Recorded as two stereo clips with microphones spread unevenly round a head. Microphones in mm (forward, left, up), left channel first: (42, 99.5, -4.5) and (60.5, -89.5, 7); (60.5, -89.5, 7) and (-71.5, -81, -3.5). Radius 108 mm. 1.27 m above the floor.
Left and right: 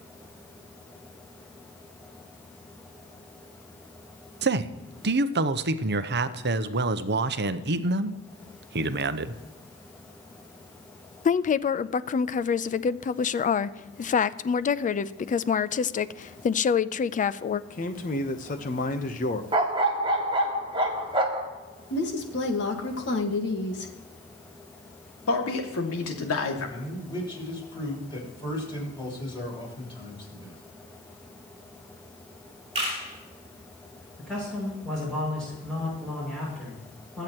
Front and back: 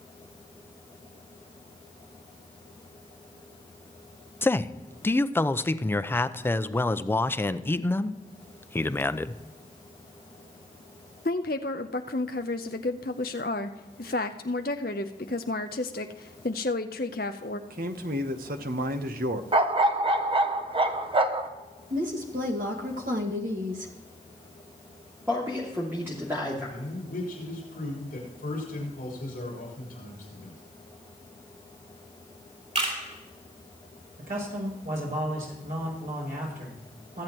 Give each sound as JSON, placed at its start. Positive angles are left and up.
{"t": 4.4, "sound": "a man speaking", "azimuth_deg": -80, "distance_m": 0.7}
{"t": 11.2, "sound": "a woman speaking", "azimuth_deg": 45, "distance_m": 0.6}
{"t": 17.7, "sound": "a man speaking", "azimuth_deg": 150, "distance_m": 0.9}
{"t": 19.5, "sound": "a dog barking", "azimuth_deg": -145, "distance_m": 1.0}
{"t": 21.9, "sound": "a woman speaking", "azimuth_deg": 135, "distance_m": 1.7}
{"t": 25.3, "sound": "a man speaking", "azimuth_deg": 95, "distance_m": 2.5}
{"t": 26.7, "sound": "a man speaking", "azimuth_deg": 30, "distance_m": 6.5}
{"t": 32.8, "sound": "a camera shutter", "azimuth_deg": -150, "distance_m": 6.0}
{"t": 34.2, "sound": "a man speaking", "azimuth_deg": 180, "distance_m": 6.5}